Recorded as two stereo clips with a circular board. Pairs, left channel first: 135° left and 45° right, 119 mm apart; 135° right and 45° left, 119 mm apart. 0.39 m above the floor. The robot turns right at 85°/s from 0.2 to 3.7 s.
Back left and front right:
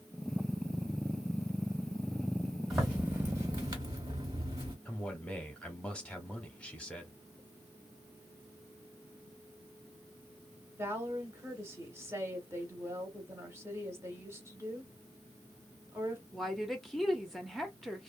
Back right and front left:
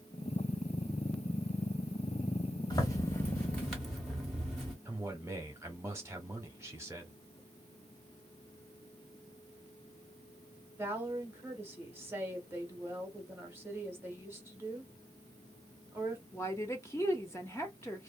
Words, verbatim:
"Come what may, I must have money," she said. "Valor and courtesy say if they dwell within our city as they used to do, or if..." "Why did Achilles and Hector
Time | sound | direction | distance
2.7 | a zipper | 135° right | 1.6 m
4.8 | a man speaking | 70° left | 0.9 m
10.8 | a woman speaking | 5° right | 1.2 m
16.3 | a woman speaking | 140° right | 0.8 m